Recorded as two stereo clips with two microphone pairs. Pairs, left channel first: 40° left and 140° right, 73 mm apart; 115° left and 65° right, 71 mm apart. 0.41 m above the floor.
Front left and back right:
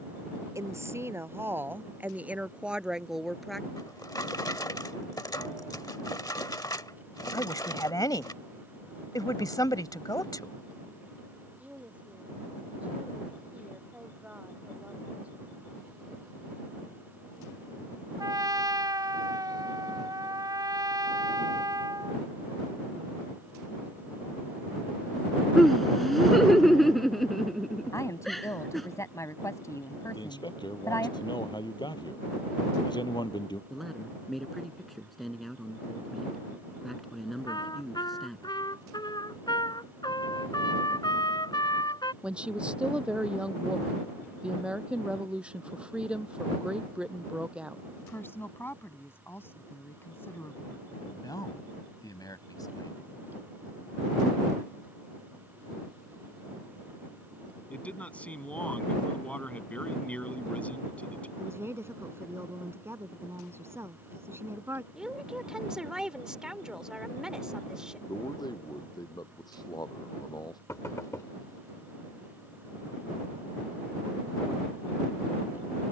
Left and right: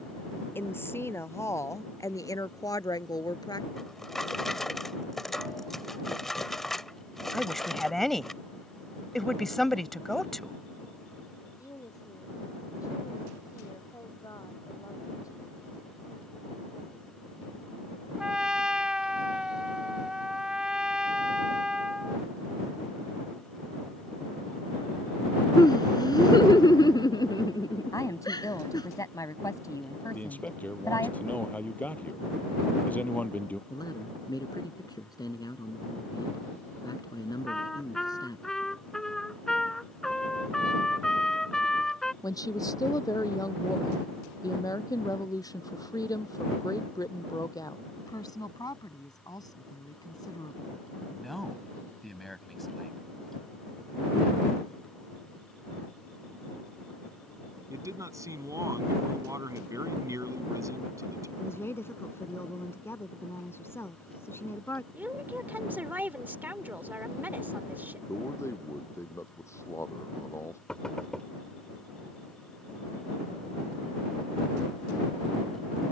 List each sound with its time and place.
0.6 s a woman speaking: 170° left; by 3.7 s 125° left
3.8 s a drawer: 25° left
7.3 s a woman speaking: 25° left
11.6 s a woman speaking: 150° left
18.2 s a trumpet: 145° right
25.6 s laughter: 125° left
27.9 s a woman speaking: 80° left
30.1 s a man speaking: 45° left
33.7 s a man speaking: 130° left
37.5 s a trumpet: 30° left
42.2 s a woman speaking: 145° left
48.0 s a woman speaking: 95° left
51.1 s a man speaking: 25° left
57.7 s a man speaking: 30° right
61.4 s a woman speaking: 165° left
64.9 s a woman speaking: 75° right
68.1 s a man speaking: 65° left
70.7 s knocking: 35° left